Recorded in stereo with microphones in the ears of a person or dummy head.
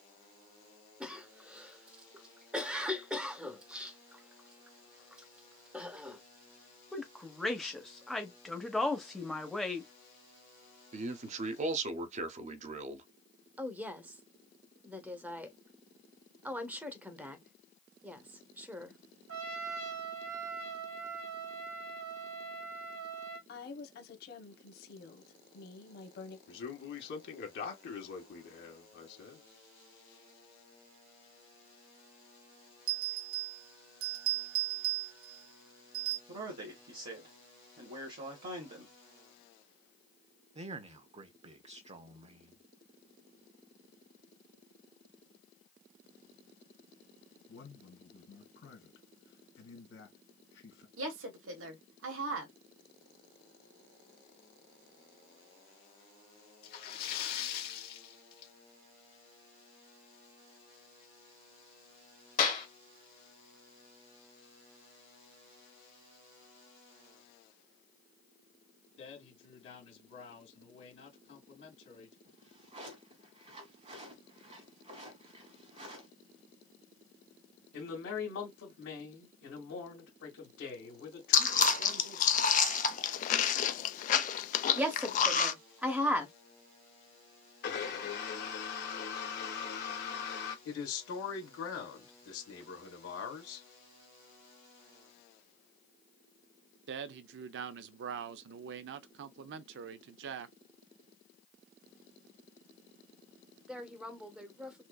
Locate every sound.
1.0 s a cough: 5° right (ahead or behind), 0.8 m
6.9 s a woman speaking: 5° left (ahead or behind), 0.8 m
10.9 s a man speaking: 45° right (ahead or behind), 0.8 m
13.6 s a woman speaking: 10° right (ahead or behind), 0.9 m
19.3 s a trumpet: 75° right (ahead or behind), 1.3 m
23.5 s a woman speaking: 55° left (ahead or behind), 1.4 m
26.5 s a man speaking: 65° left (ahead or behind), 1.7 m
32.9 s a bell: 75° right (ahead or behind), 1.0 m
36.3 s a man speaking: 45° right (ahead or behind), 1.5 m
40.5 s a man speaking: 25° right (ahead or behind), 0.5 m
47.5 s a man speaking: 70° left (ahead or behind), 2.5 m
51.0 s a woman speaking: 75° right (ahead or behind), 1.4 m
56.6 s a splash: 55° left (ahead or behind), 1.6 m
62.4 s a clap: 45° left (ahead or behind), 1.4 m
69.0 s a man speaking: 75° left (ahead or behind), 2 m
72.3 s a drawer: 30° right (ahead or behind), 1.9 m
77.7 s a man speaking: 80° left, 2 m
81.3 s chewing: 40° left (ahead or behind), 0.5 m
84.8 s a woman speaking: 5° right (ahead or behind), 0.9 m
87.6 s a blender: 60° left (ahead or behind), 2.5 m
90.7 s a man speaking: 75° left (ahead or behind), 2 m
96.9 s a man speaking: 65° right (ahead or behind), 0.5 m
103.7 s a woman speaking: 5° right (ahead or behind), 0.8 m